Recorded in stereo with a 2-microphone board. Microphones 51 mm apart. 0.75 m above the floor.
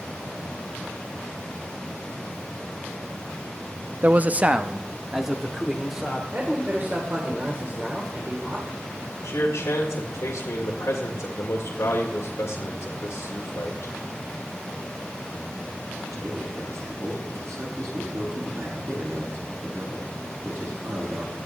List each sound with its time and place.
4.0 s a man speaking: 30° right (ahead or behind), 0.6 m; by 6.2 s 5° right (ahead or behind), 2.5 m
6.3 s a man speaking: 35° right (ahead or behind), 2 m
9.2 s a man speaking: 60° left (ahead or behind), 1.9 m
16.1 s a man speaking: 70° right (ahead or behind), 9 m